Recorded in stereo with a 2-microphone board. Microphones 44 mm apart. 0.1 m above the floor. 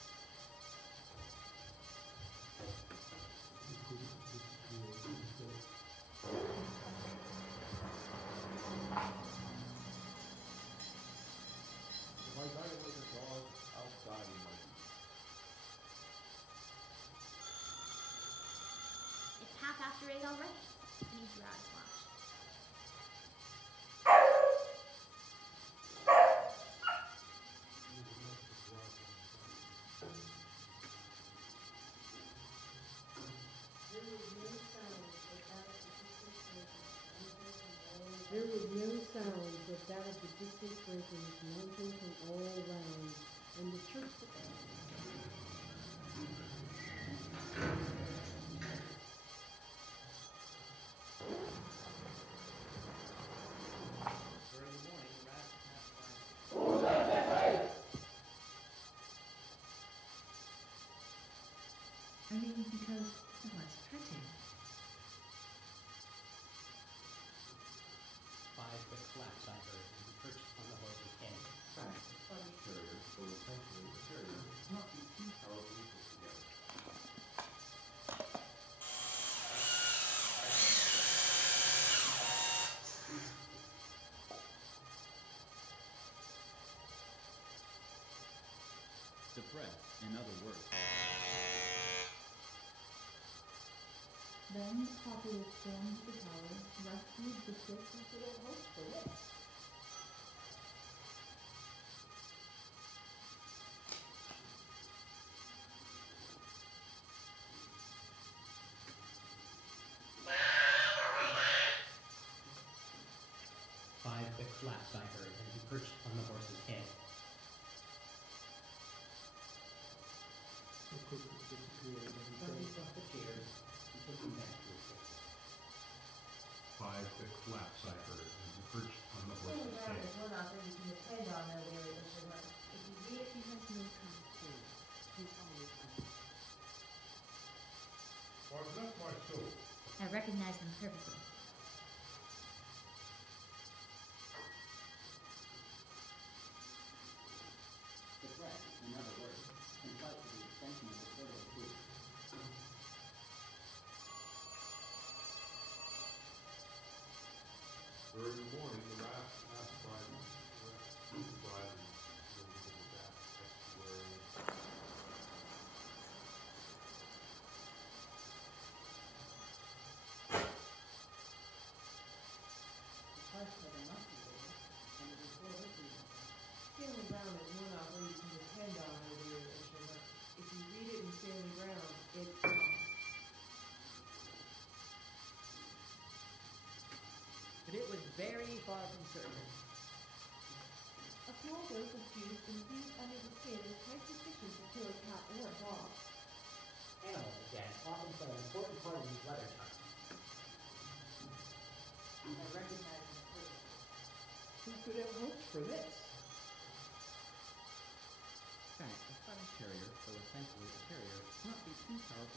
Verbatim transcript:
If I die like a dog outside, it might be. It's half after eight already. I need you out of lunch. There was no sound but that of the distant breakers mounting from all around, and the chirp. Early morning, rats passed by. I mean, because it was pretty. Five quick flaps I heard as he perched on the horse's head. Fact, the Scottish Terrier, though essentially a terrier, cannot be too powerfully put together. Suppress, in other words. Then the populace stormed the tower, rescued the sick little hostess. Five quick flaps I heard as he perched on the horse's head. The cook disappeared and he off the chairs and took him back to his bed. Five quick flaps I heard as he perched on the horse's head. There's one author you can depend on, though, Larry Fisherman. If you read, he has no constraint. He's always honest. Why, bless my soul. I recognize them perfectly. The press, in other words, can fight for the extension of the portable truth. Early in the morning, the rats passed by the rats by the little rat estuary. The quest was a musty business, and it was full of freedom. Stanley Brown is one author you can depend on, O'Leary and Sherman. If you read it in Stanley Brown, it's wrong. But it was very far from certain. A small dose of juice infused under the skin is quite sufficient to kill a cat or a dog. Animals, again, often play an important part in these letters hunts. I recognize them perfectly. Who could have hoped for this? Fact, a Scottish Terrier, though essentially a terrier, cannot be too powerful.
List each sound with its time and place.
1.1 s running footsteps: centre (ahead or behind), 7.5 m; by 3.4 s 15° right (ahead or behind), 6 m
3.7 s a man speaking: 30° right (ahead or behind), 6 m
6.2 s a zipper: 55° left (ahead or behind), 3 m
12.3 s a man speaking: 65° right (ahead or behind), 3.5 m
17.4 s a phone ringing: 65° right (ahead or behind), 5 m
19.4 s a woman speaking: 15° right (ahead or behind), 1.4 m
24.1 s a dog barking: 60° right (ahead or behind), 3 m
27.9 s a man speaking: 55° left (ahead or behind), 5.5 m
30.0 s a piano: 65° left (ahead or behind), 3 m
33.9 s a woman speaking: 5° left (ahead or behind), 8 m
38.3 s a woman speaking: 20° right (ahead or behind), 1.9 m
44.4 s a sliding door: 15° right (ahead or behind), 1.9 m
51.2 s a zipper: 15° right (ahead or behind), 1.4 m
54.5 s a man speaking: 20° left (ahead or behind), 2.5 m
56.5 s a shout: 5° left (ahead or behind), 3 m
62.3 s a woman speaking: 15° right (ahead or behind), 1.8 m
68.6 s a man speaking: 25° left (ahead or behind), 3 m
71.8 s a man speaking: 5° right (ahead or behind), 5 m
76.7 s crushing: 60° right (ahead or behind), 1.0 m
78.8 s a drill: 50° left (ahead or behind), 3 m
82.8 s tearing paper: 15° left (ahead or behind), 6 m
84.3 s a pop: 50° right (ahead or behind), 2.5 m
89.4 s a man speaking: 25° left (ahead or behind), 1.2 m
90.7 s a buzzer: 50° left (ahead or behind), 1.3 m
94.5 s a woman speaking: 30° left (ahead or behind), 1.7 m
97.9 s a woman speaking: 60° left (ahead or behind), 3 m
103.9 s a camera shutter: 45° left (ahead or behind), 1.6 m
110.3 s a shout: 10° right (ahead or behind), 7 m
114.0 s a man speaking: 10° left (ahead or behind), 2.5 m
120.9 s a man speaking: 65° right (ahead or behind), 3.5 m
122.4 s a man speaking: 35° left (ahead or behind), 2.5 m
126.8 s a man speaking: 15° left (ahead or behind), 7 m
129.4 s a woman speaking: 45° right (ahead or behind), 7 m
133.3 s a woman speaking: 20° right (ahead or behind), 1.6 m
138.5 s a man speaking: centre (ahead or behind), 4.5 m
140.0 s a woman speaking: 15° left (ahead or behind), 1.3 m
144.3 s a piano: 45° right (ahead or behind), 7.5 m
148.2 s a man speaking: 35° left (ahead or behind), 4 m
154.0 s a phone ringing: 65° right (ahead or behind), 4 m
158.1 s a man speaking: 70° right (ahead or behind), 4 m
164.4 s footsteps: 45° left (ahead or behind), 0.5 m; by 169.5 s 70° left (ahead or behind), 4 m
170.3 s a whoosh: 75° left (ahead or behind), 4 m
173.2 s a man speaking: 35° right (ahead or behind), 2.5 m
176.8 s a woman speaking: 50° right (ahead or behind), 2.5 m
182.4 s a piano: 55° right (ahead or behind), 0.6 m
187.7 s a man speaking: 10° right (ahead or behind), 1.4 m
191.3 s a woman speaking: 25° left (ahead or behind), 2.5 m
197.0 s a man speaking: 30° right (ahead or behind), 4.5 m
202.4 s a woman speaking: 50° left (ahead or behind), 4 m
204.7 s a woman speaking: 5° right (ahead or behind), 2 m
208.8 s a man speaking: 35° left (ahead or behind), 1.4 m